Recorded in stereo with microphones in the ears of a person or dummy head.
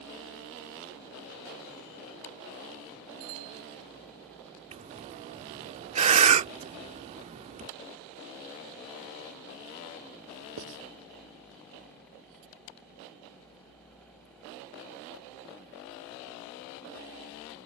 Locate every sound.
3.2 s a bicycle bell: 90° right
4.7 s breathing: 40° right (ahead or behind)
10.6 s writing: 65° right (ahead or behind)